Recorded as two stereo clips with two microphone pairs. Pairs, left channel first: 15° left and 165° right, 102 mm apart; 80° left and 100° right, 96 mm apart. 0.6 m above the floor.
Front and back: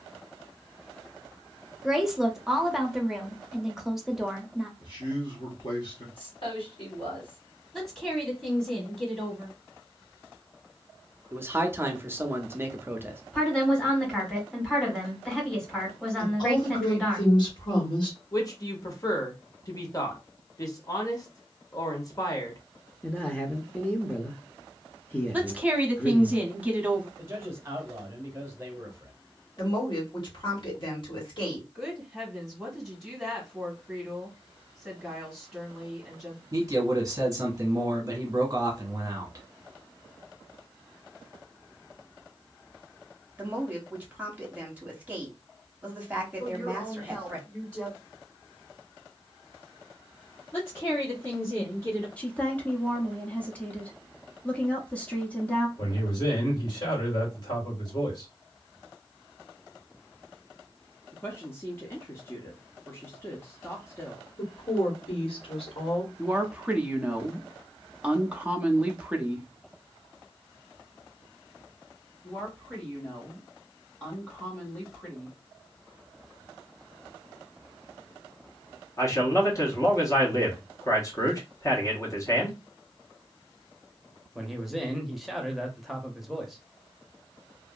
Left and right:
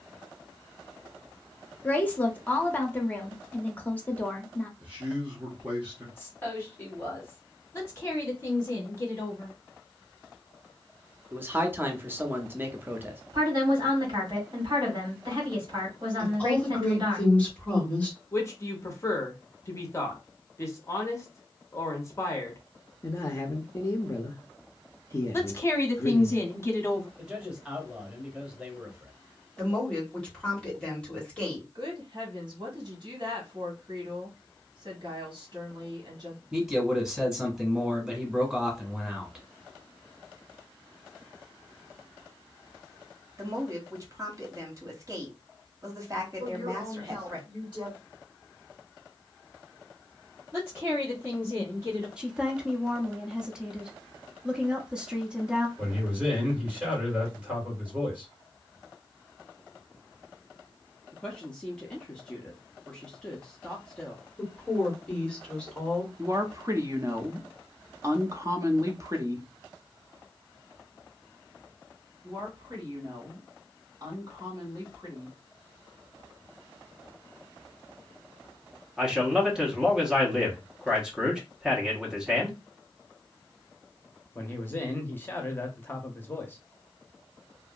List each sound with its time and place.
1.8 s a woman speaking: 110° left, 0.7 m
4.8 s a man speaking: 25° right, 1.1 m
6.2 s a woman speaking: 20° left, 1.6 m
7.7 s a woman speaking: 85° left, 1.1 m
11.3 s a man speaking: 130° right, 0.6 m
13.3 s a woman speaking: 65° right, 1.8 m
16.2 s a woman speaking: 10° left, 1.7 m
18.3 s a man speaking: 40° left, 0.9 m
23.0 s a man speaking: 70° left, 0.6 m
25.3 s a woman speaking: 125° left, 0.7 m
27.2 s a man speaking: 165° right, 0.9 m
29.6 s a woman speaking: 5° left, 1.7 m
31.8 s a woman speaking: 75° right, 1.4 m
36.5 s a man speaking: straight behind, 1.1 m
43.4 s a woman speaking: 100° right, 1.0 m
46.4 s a woman speaking: 60° right, 1.6 m
50.5 s a woman speaking: 35° right, 1.3 m
52.2 s a woman speaking: 30° right, 0.6 m
55.8 s a man speaking: 25° right, 2 m
61.1 s a woman speaking: 15° left, 0.7 m
64.4 s a woman speaking: 5° left, 1.5 m
66.2 s a woman speaking: 90° right, 0.6 m
72.2 s a woman speaking: 60° right, 1.6 m
79.0 s a man speaking: 20° right, 1.0 m
84.3 s a man speaking: 105° left, 0.7 m